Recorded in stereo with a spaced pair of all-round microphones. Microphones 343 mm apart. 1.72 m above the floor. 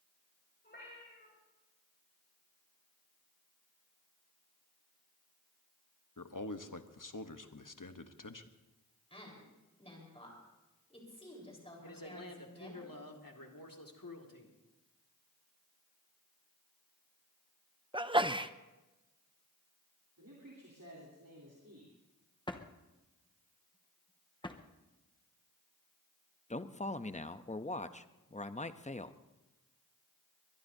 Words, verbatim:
They're always like the soldiers when they stand at attention. And Nan thought, it seemed as though her It is a parents land of had tender never- love and remorseless cruelty. The new creature says its name is Eve. Don't follow me now, or watch, or I might fail.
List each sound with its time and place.
0.6 s a cat meowing: 35° left (ahead or behind), 7 m
6.2 s a man speaking: 70° left (ahead or behind), 1.0 m
9.1 s a woman speaking: 15° left (ahead or behind), 4.5 m
11.8 s a man speaking: 85° left, 2 m
17.9 s a sneeze: 15° right (ahead or behind), 0.5 m
20.2 s a man speaking: 75° right (ahead or behind), 3 m
22.5 s a drawer: 15° left (ahead or behind), 0.8 m
26.5 s a man speaking: 20° left (ahead or behind), 0.6 m